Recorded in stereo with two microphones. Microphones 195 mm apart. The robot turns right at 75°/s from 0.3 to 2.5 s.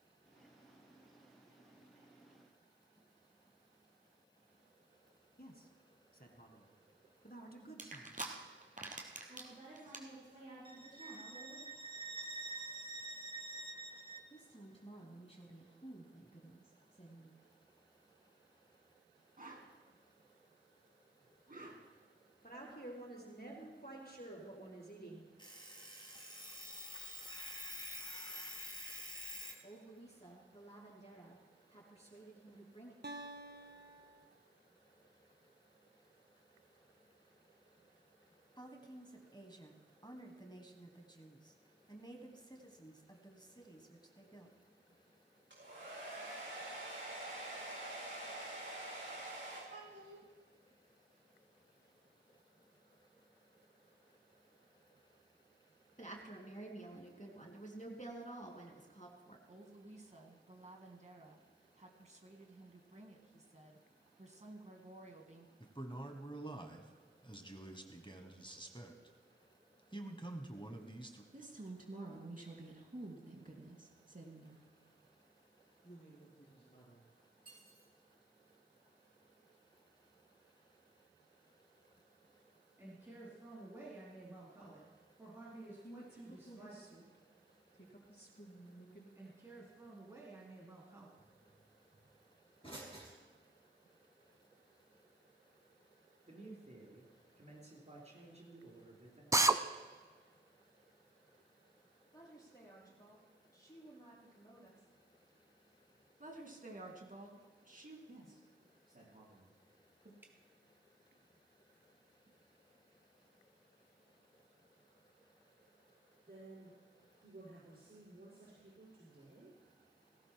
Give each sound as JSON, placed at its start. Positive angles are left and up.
{"t": 5.4, "sound": "a man speaking", "side_deg": 50, "distance_m": 1.9}
{"t": 7.8, "sound": "crushing", "side_deg": -40, "distance_m": 1.6}
{"t": 9.3, "sound": "a woman speaking", "side_deg": -40, "distance_m": 3.0}
{"t": 10.7, "sound": "a violin", "side_deg": 30, "distance_m": 0.9}
{"t": 14.3, "sound": "a woman speaking", "side_deg": 30, "distance_m": 1.4}
{"t": 19.4, "sound": "a whoosh", "side_deg": -45, "distance_m": 2.0}
{"t": 22.4, "sound": "a woman speaking", "side_deg": 55, "distance_m": 4.0}
{"t": 25.4, "sound": "an alarm clock", "side_deg": 25, "distance_m": 1.8}
{"t": 29.6, "sound": "a woman speaking", "side_deg": 35, "distance_m": 3.5}
{"t": 33.0, "sound": "a guitar", "side_deg": -60, "distance_m": 1.1}
{"t": 38.6, "sound": "a woman speaking", "side_deg": 20, "distance_m": 1.4}
{"t": 45.5, "sound": "a hair dryer", "side_deg": -70, "distance_m": 5.5}
{"t": 49.7, "sound": "a child speaking", "side_deg": -65, "distance_m": 6.0}
{"t": 56.0, "sound": "a woman speaking", "side_deg": 40, "distance_m": 2.5}
{"t": 59.5, "sound": "a woman speaking", "side_deg": -35, "distance_m": 1.9}
{"t": 65.6, "sound": "a man speaking", "side_deg": 25, "distance_m": 1.3}
{"t": 71.3, "sound": "a woman speaking", "side_deg": -45, "distance_m": 2.5}
{"t": 75.8, "sound": "a woman speaking", "side_deg": 35, "distance_m": 3.5}
{"t": 77.5, "sound": "cutlery clinking", "side_deg": -50, "distance_m": 5.5}
{"t": 82.8, "sound": "a woman speaking", "side_deg": -10, "distance_m": 4.0}
{"t": 85.8, "sound": "a woman speaking", "side_deg": 55, "distance_m": 3.5}
{"t": 89.2, "sound": "a woman speaking", "side_deg": -15, "distance_m": 2.0}
{"t": 91.2, "sound": "a pop", "side_deg": 30, "distance_m": 3.0}
{"t": 96.3, "sound": "a man speaking", "side_deg": -35, "distance_m": 4.5}
{"t": 99.3, "sound": "a drill", "side_deg": -15, "distance_m": 0.6}
{"t": 102.1, "sound": "a woman speaking", "side_deg": 20, "distance_m": 6.0}
{"t": 106.2, "sound": "a woman speaking", "side_deg": -45, "distance_m": 2.5}
{"t": 108.1, "sound": "a man speaking", "side_deg": -50, "distance_m": 5.5}
{"t": 110.2, "sound": "dripping", "side_deg": -10, "distance_m": 1.7}
{"t": 116.3, "sound": "a woman speaking", "side_deg": -55, "distance_m": 7.0}